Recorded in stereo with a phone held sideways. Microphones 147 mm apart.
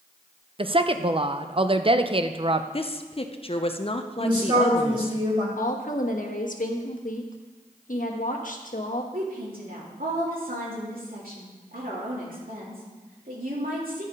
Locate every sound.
0.6 s a woman speaking: 40° right (ahead or behind), 0.5 m
2.7 s a woman speaking: 40° left (ahead or behind), 0.6 m
4.2 s a man speaking: 35° right (ahead or behind), 2 m
5.6 s a woman speaking: 65° left (ahead or behind), 1.2 m
9.1 s a woman speaking: 80° right, 2.5 m